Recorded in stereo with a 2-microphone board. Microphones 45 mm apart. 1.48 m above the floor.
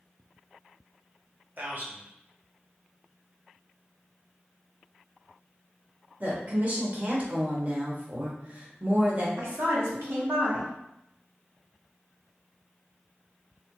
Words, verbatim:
Thousand. The commission can't go on now for more than I saw it as we came by.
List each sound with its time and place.
1.6 s a man speaking: 45° right (ahead or behind), 0.9 m
6.2 s a woman speaking: 40° right (ahead or behind), 0.9 m
9.4 s a woman speaking: 75° right (ahead or behind), 1.3 m